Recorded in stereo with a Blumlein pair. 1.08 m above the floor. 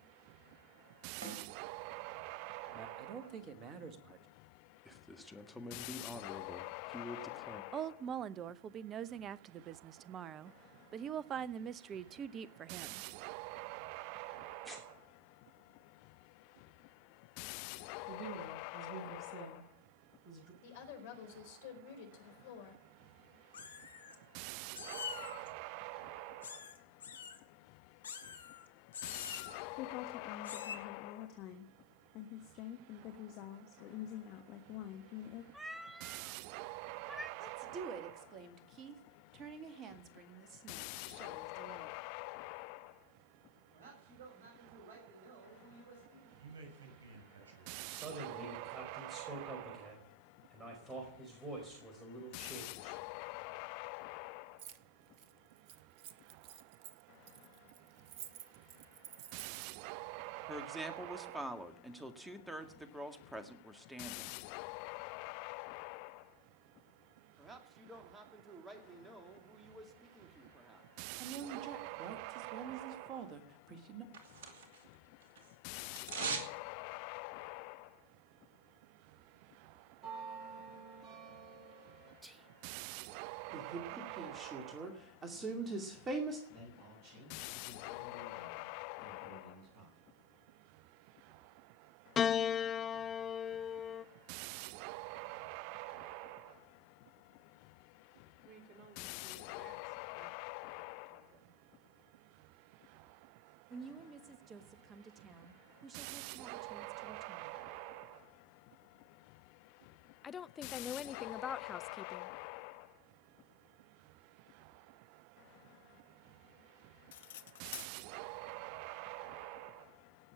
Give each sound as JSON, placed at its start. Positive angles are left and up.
{"t": 1.2, "sound": "a snare drum", "azimuth_deg": -60, "distance_m": 3.0}
{"t": 2.7, "sound": "a man speaking", "azimuth_deg": -35, "distance_m": 1.9}
{"t": 4.8, "sound": "a man speaking", "azimuth_deg": 0, "distance_m": 1.7}
{"t": 7.7, "sound": "a woman speaking", "azimuth_deg": -30, "distance_m": 0.7}
{"t": 14.7, "sound": "tearing paper", "azimuth_deg": -10, "distance_m": 3.5}
{"t": 18.1, "sound": "a woman speaking", "azimuth_deg": -25, "distance_m": 8.0}
{"t": 20.6, "sound": "a woman speaking", "azimuth_deg": 50, "distance_m": 4.5}
{"t": 23.5, "sound": "a cat meowing", "azimuth_deg": 70, "distance_m": 1.6}
{"t": 29.8, "sound": "a woman speaking", "azimuth_deg": 40, "distance_m": 1.4}
{"t": 35.5, "sound": "a cat meowing", "azimuth_deg": -5, "distance_m": 0.8}
{"t": 37.4, "sound": "a woman speaking", "azimuth_deg": -30, "distance_m": 2.0}
{"t": 43.7, "sound": "a man speaking", "azimuth_deg": -50, "distance_m": 7.0}
{"t": 46.4, "sound": "a man speaking", "azimuth_deg": -65, "distance_m": 7.5}
{"t": 47.9, "sound": "a man speaking", "azimuth_deg": -20, "distance_m": 5.0}
{"t": 54.6, "sound": "keys jangling", "azimuth_deg": -45, "distance_m": 0.8}
{"t": 60.5, "sound": "a woman speaking", "azimuth_deg": -5, "distance_m": 1.9}
{"t": 67.4, "sound": "a man speaking", "azimuth_deg": -15, "distance_m": 3.0}
{"t": 71.2, "sound": "a woman speaking", "azimuth_deg": -35, "distance_m": 2.0}
{"t": 74.1, "sound": "tearing paper", "azimuth_deg": -55, "distance_m": 2.5}
{"t": 79.1, "sound": "a bell", "azimuth_deg": -30, "distance_m": 8.5}
{"t": 82.2, "sound": "whispering", "azimuth_deg": -10, "distance_m": 1.8}
{"t": 83.5, "sound": "a woman speaking", "azimuth_deg": -20, "distance_m": 2.5}
{"t": 86.5, "sound": "a man speaking", "azimuth_deg": -45, "distance_m": 7.0}
{"t": 92.2, "sound": "a piano", "azimuth_deg": 25, "distance_m": 0.8}
{"t": 98.4, "sound": "a woman speaking", "azimuth_deg": -35, "distance_m": 4.0}
{"t": 103.7, "sound": "a woman speaking", "azimuth_deg": -25, "distance_m": 1.3}
{"t": 110.2, "sound": "a woman speaking", "azimuth_deg": 20, "distance_m": 0.5}
{"t": 117.1, "sound": "cutlery clinking", "azimuth_deg": 55, "distance_m": 0.8}